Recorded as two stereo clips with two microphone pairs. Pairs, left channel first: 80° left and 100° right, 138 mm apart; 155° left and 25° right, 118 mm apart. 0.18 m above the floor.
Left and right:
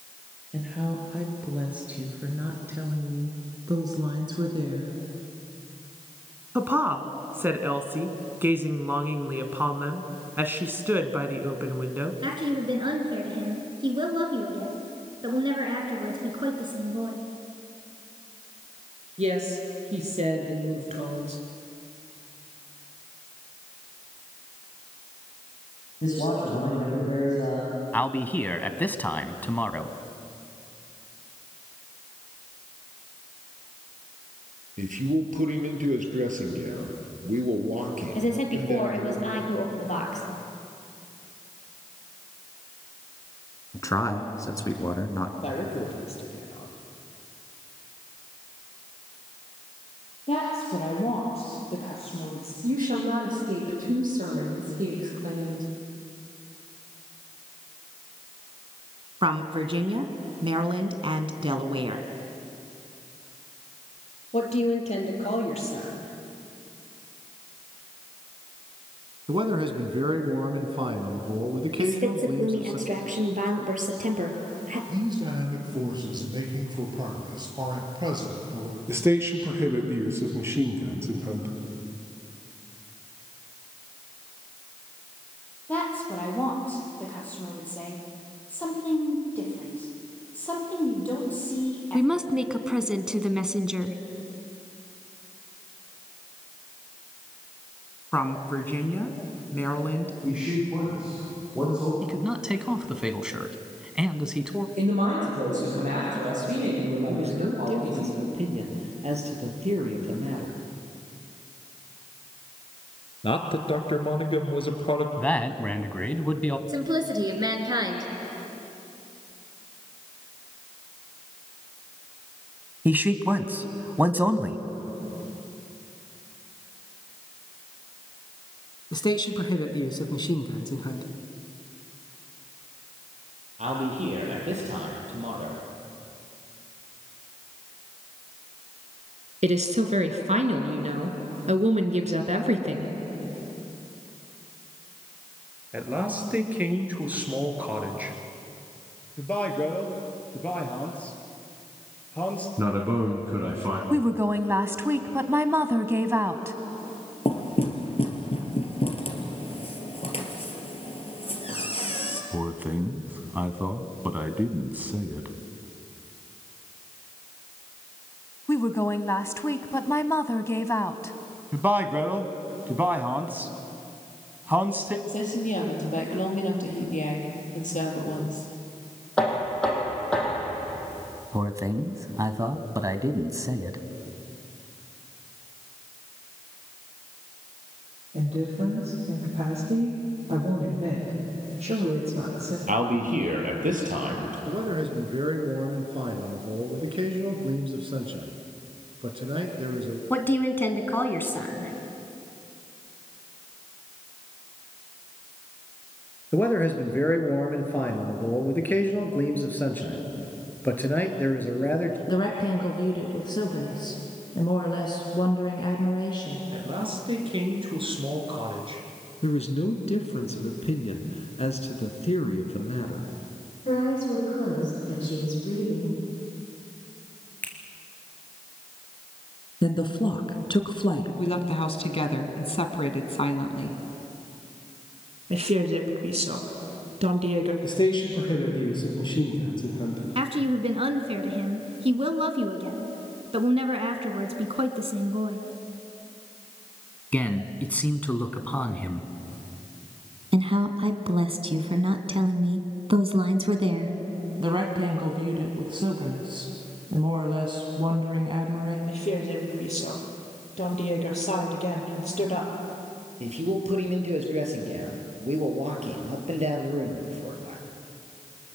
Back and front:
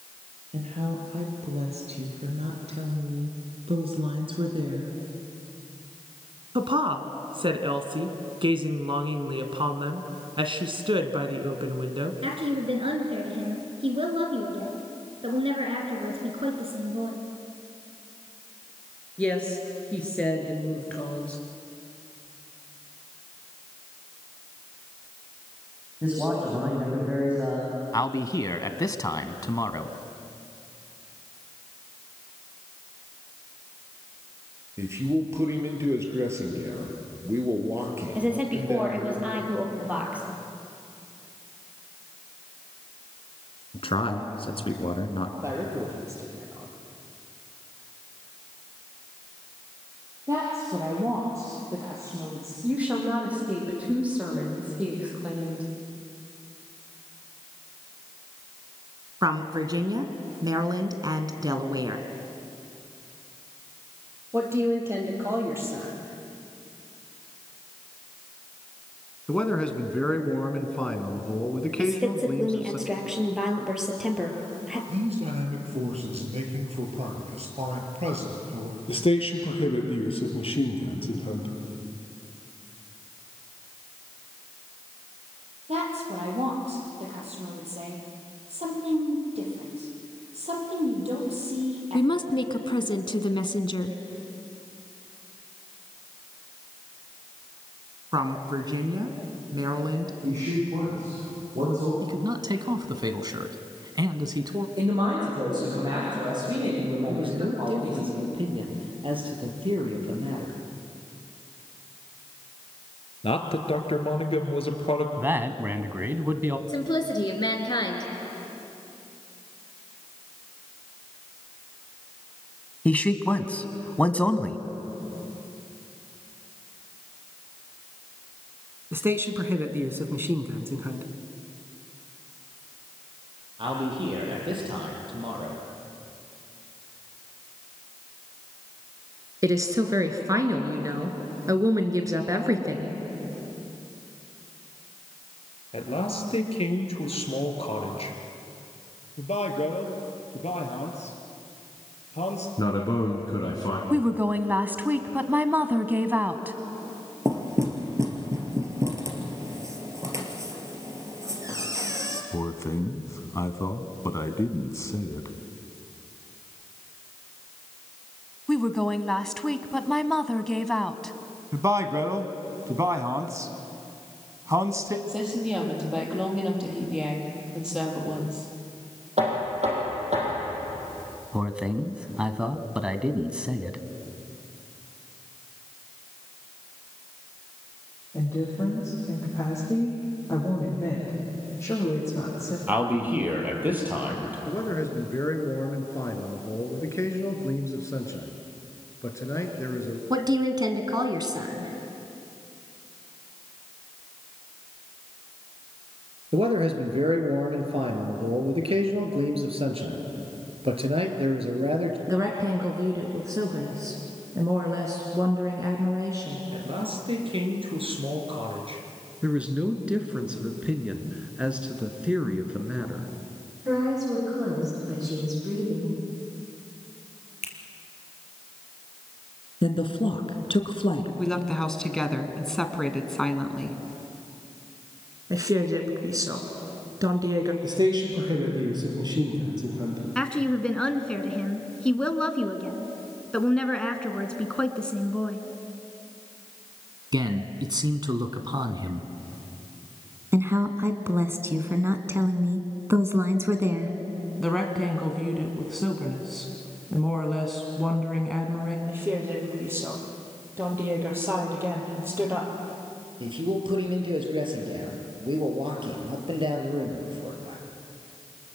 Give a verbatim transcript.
And how I blessed you for not telling me those lines were there. "Papa," said Elsie, gazing longingly upon them as she stood by the open window. "After you have been unfair to him, he will love you again, but will never afterwards be quite the same boy." "Yes," he said in moved tones. "This watch of mine never wears a..." "I'll be here at this time tomorrow." "If you will put him into his dressing gown, we will lock him." As I said before, it was I who opened the box. "I'll try," said Sweetwater, not... Very cool, Mister Hancock. "That's what I want," the customer was. "You shall not escape two sermons," he exclaimed. "From Virginia, Maryland, and Delaware." "What do you intend to call your son?" The weather has been very warm and fine on the whole, with occasional gleams of... Fits of gloomy abstraction and violent bursts of temper. These dynamic forces making for progress are at present, however. The state should prohibit the use of machine guns in hunting. "That's what I want," the customer would say. "Something different. Something you don't see..." "We must make a present to the messenger." From Virginia, Maryland... "We shoot once. Once old." He could not take off the fatal shirt, and as he tore... "In the minds of those who come after us, we may be There is no difference of opinion as to the theory of the matter." "Not that Doctor Monaghan was a product..." That, Rand agreed, would be all... "Simplicity of mankind." "He shrieked once, once only." "The state should prohibit the use of machine guns in hunting." "I'll be here at this time tomorrow." "It is still very final, you know. A woman gives up everything." At last they came to a small cottage. "Goodbye, girl. Goodbye, Hans. Hans..." "Not a bone could I find." "We were going last week, but my mother gave out." "Poor things, I thought, but I didn't say it." "We were going last week, but my mother gave out." "Goodbye, Gretel. Goodbye, Hans. Hans..." Set in the oven to bake long enough to heat the egg, and serve at once." "Poor things, I thought, but I didn't say it." "Indifference, incapacity, I won't admit. Surely it's not simple." "I'll be here at this time." The weather has been very warm and fine on the whole, with occasional gleams of sunshine. But tonight there is a... "What do you intend to call your son?" The weather has been very warm and fine on the whole, with occasional gleams of sunshine. But tonight there is a rather... The rectangle viewed it with soberness, and more or less wondering admiration. At last they came to a small cottage. There was no difference of opinion as to the theory of the matter. Her eyes were closed, but she was breathing. Then the flock took flight. We left the house together and separated silently. I feared it would be so. Don Diego... The state should prohibit the use of machine guns in hunting. After you have been unfair to him, he will love you again, but will never afterwards be quite the same boy. Again, it seemed to look upon him. And how I blessed you for not telling me those lines were there. The rectangle viewed it with soberness, and more or less wondering admiration. I feared it would be so. Don Diego sighed again and stood up. If you will put him into his dressing gown, we will walk him up and down the room for a while.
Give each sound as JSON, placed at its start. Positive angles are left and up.
{"t": 0.5, "sound": "a woman speaking", "azimuth_deg": -15, "distance_m": 4.5}
{"t": 6.5, "sound": "a woman speaking", "azimuth_deg": -35, "distance_m": 1.9}
{"t": 12.2, "sound": "a woman speaking", "azimuth_deg": -55, "distance_m": 3.0}
{"t": 19.2, "sound": "a woman speaking", "azimuth_deg": -130, "distance_m": 3.0}
{"t": 26.0, "sound": "a man speaking", "azimuth_deg": 50, "distance_m": 9.0}
{"t": 27.9, "sound": "a man speaking", "azimuth_deg": 145, "distance_m": 1.2}
{"t": 34.8, "sound": "a man speaking", "azimuth_deg": -90, "distance_m": 3.5}
{"t": 38.1, "sound": "a woman speaking", "azimuth_deg": 50, "distance_m": 4.5}
{"t": 43.7, "sound": "a man speaking", "azimuth_deg": 140, "distance_m": 2.5}
{"t": 45.4, "sound": "a man speaking", "azimuth_deg": 40, "distance_m": 5.0}
{"t": 50.3, "sound": "a woman speaking", "azimuth_deg": 35, "distance_m": 4.5}
{"t": 52.6, "sound": "a woman speaking", "azimuth_deg": -105, "distance_m": 7.0}
{"t": 59.2, "sound": "a woman speaking", "azimuth_deg": -70, "distance_m": 1.7}
{"t": 64.3, "sound": "a woman speaking", "azimuth_deg": 40, "distance_m": 5.0}
{"t": 69.3, "sound": "a man speaking", "azimuth_deg": -130, "distance_m": 2.0}
{"t": 71.8, "sound": "a woman speaking", "azimuth_deg": -110, "distance_m": 4.0}
{"t": 74.9, "sound": "a man speaking", "azimuth_deg": -45, "distance_m": 4.5}
{"t": 78.9, "sound": "a man speaking", "azimuth_deg": -170, "distance_m": 3.5}
{"t": 85.7, "sound": "a woman speaking", "azimuth_deg": 0, "distance_m": 6.5}
{"t": 91.9, "sound": "a woman speaking", "azimuth_deg": 175, "distance_m": 1.5}
{"t": 98.1, "sound": "a woman speaking", "azimuth_deg": 10, "distance_m": 2.0}
{"t": 100.2, "sound": "a man speaking", "azimuth_deg": -20, "distance_m": 9.5}
{"t": 102.0, "sound": "a man speaking", "azimuth_deg": -20, "distance_m": 1.4}
{"t": 104.8, "sound": "a man speaking", "azimuth_deg": -80, "distance_m": 9.0}
{"t": 107.1, "sound": "a man speaking", "azimuth_deg": -65, "distance_m": 4.5}
{"t": 113.2, "sound": "a man speaking", "azimuth_deg": 125, "distance_m": 2.5}
{"t": 115.2, "sound": "a man speaking", "azimuth_deg": 10, "distance_m": 1.2}
{"t": 116.7, "sound": "a woman speaking", "azimuth_deg": -160, "distance_m": 3.0}
{"t": 122.8, "sound": "a man speaking", "azimuth_deg": -150, "distance_m": 1.2}
{"t": 128.9, "sound": "a man speaking", "azimuth_deg": 35, "distance_m": 1.7}
{"t": 133.6, "sound": "a man speaking", "azimuth_deg": -70, "distance_m": 5.5}
{"t": 139.4, "sound": "a woman speaking", "azimuth_deg": -85, "distance_m": 2.5}
{"t": 145.7, "sound": "a man speaking", "azimuth_deg": 180, "distance_m": 3.5}
{"t": 149.2, "sound": "a man speaking", "azimuth_deg": 160, "distance_m": 3.5}
{"t": 152.6, "sound": "a man speaking", "azimuth_deg": -165, "distance_m": 2.5}
{"t": 153.9, "sound": "a woman speaking", "azimuth_deg": -70, "distance_m": 1.0}
{"t": 157.2, "sound": "knocking", "azimuth_deg": 35, "distance_m": 2.5}
{"t": 162.3, "sound": "a man speaking", "azimuth_deg": -170, "distance_m": 1.4}
{"t": 168.5, "sound": "a woman speaking", "azimuth_deg": 75, "distance_m": 1.0}
{"t": 171.5, "sound": "a man speaking", "azimuth_deg": -45, "distance_m": 1.4}
{"t": 175.1, "sound": "a woman speaking", "azimuth_deg": 55, "distance_m": 5.5}
{"t": 179.2, "sound": "knocking", "azimuth_deg": -5, "distance_m": 5.0}
{"t": 181.3, "sound": "a man speaking", "azimuth_deg": -95, "distance_m": 1.3}
{"t": 188.1, "sound": "a woman speaking", "azimuth_deg": -135, "distance_m": 6.5}
{"t": 192.7, "sound": "a man speaking", "azimuth_deg": -100, "distance_m": 5.0}
{"t": 194.5, "sound": "a man speaking", "azimuth_deg": -145, "distance_m": 3.0}
{"t": 200.1, "sound": "a woman speaking", "azimuth_deg": 10, "distance_m": 2.0}
{"t": 206.3, "sound": "a man speaking", "azimuth_deg": 5, "distance_m": 3.0}
{"t": 212.1, "sound": "a woman speaking", "azimuth_deg": 30, "distance_m": 2.5}
{"t": 216.5, "sound": "a man speaking", "azimuth_deg": -55, "distance_m": 3.5}
{"t": 219.2, "sound": "a man speaking", "azimuth_deg": 55, "distance_m": 2.5}
{"t": 223.7, "sound": "a woman speaking", "azimuth_deg": 35, "distance_m": 9.5}
{"t": 227.4, "sound": "a finger snap", "azimuth_deg": 155, "distance_m": 3.0}
{"t": 229.6, "sound": "a woman speaking", "azimuth_deg": 125, "distance_m": 2.5}
{"t": 231.2, "sound": "a woman speaking", "azimuth_deg": 70, "distance_m": 2.0}
{"t": 235.3, "sound": "a woman speaking", "azimuth_deg": -80, "distance_m": 2.5}
{"t": 237.6, "sound": "a man speaking", "azimuth_deg": 25, "distance_m": 4.5}
{"t": 240.2, "sound": "a woman speaking", "azimuth_deg": -125, "distance_m": 1.9}
{"t": 247.1, "sound": "a man speaking", "azimuth_deg": 5, "distance_m": 1.4}
{"t": 250.3, "sound": "a woman speaking", "azimuth_deg": -85, "distance_m": 1.6}
{"t": 254.4, "sound": "a woman speaking", "azimuth_deg": -120, "distance_m": 1.9}
{"t": 258.9, "sound": "a woman speaking", "azimuth_deg": 45, "distance_m": 5.5}
{"t": 263.2, "sound": "a man speaking", "azimuth_deg": -70, "distance_m": 4.0}